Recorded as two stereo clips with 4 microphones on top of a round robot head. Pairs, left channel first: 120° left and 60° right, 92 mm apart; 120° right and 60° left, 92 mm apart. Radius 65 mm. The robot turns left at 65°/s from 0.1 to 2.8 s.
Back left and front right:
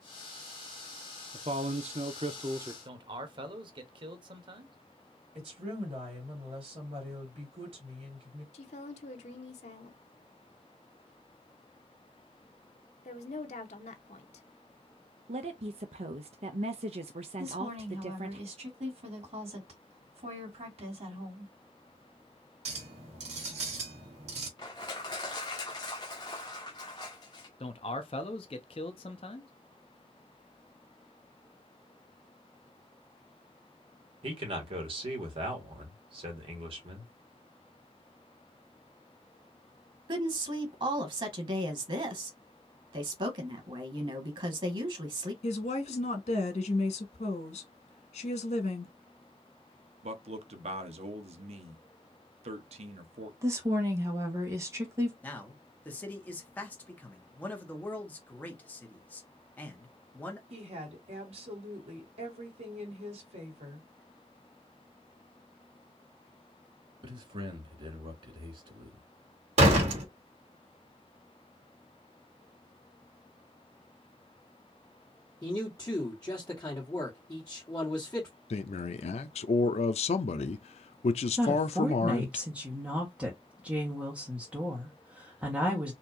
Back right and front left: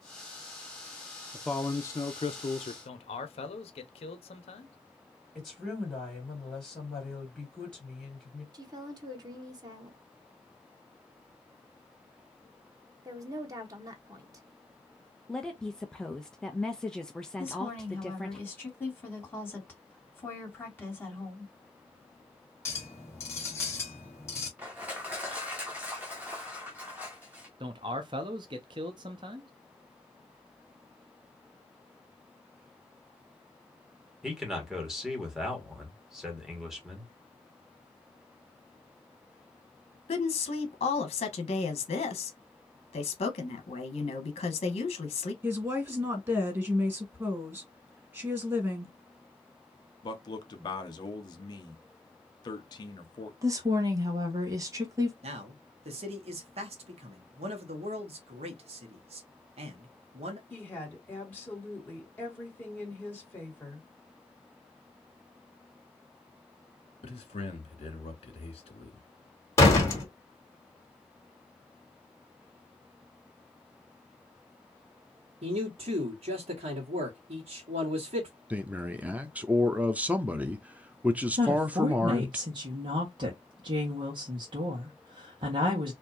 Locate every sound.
1.3 s a man speaking: 30° right, 0.6 m; by 2.8 s 125° right, 0.6 m
2.9 s a man speaking: 100° right, 1.1 m
5.3 s a woman speaking: 40° right, 2.5 m
8.5 s a woman speaking: 110° left, 1.1 m
13.1 s a woman speaking: 115° left, 1.0 m
15.3 s a woman speaking: 35° right, 0.5 m
17.4 s a woman speaking: 50° right, 2.5 m
22.6 s a clink: 55° right, 2 m
24.6 s crushing: 125° left, 1.0 m
27.6 s a man speaking: 95° left, 0.6 m
34.2 s a man speaking: 25° right, 1.8 m
40.1 s a woman speaking: 100° right, 1.6 m
45.4 s a woman speaking: 125° left, 1.8 m
50.0 s a man speaking: 75° right, 1.0 m
53.4 s a woman speaking: straight ahead, 1.2 m
55.2 s a man speaking: 45° left, 1.4 m
60.5 s a woman speaking: 50° right, 2.5 m
67.0 s a man speaking: 95° right, 2 m
69.6 s a door slam: 60° right, 2 m
75.4 s a man speaking: 60° left, 1.8 m
78.5 s a man speaking: 135° left, 0.6 m
81.4 s a woman speaking: 20° left, 1.2 m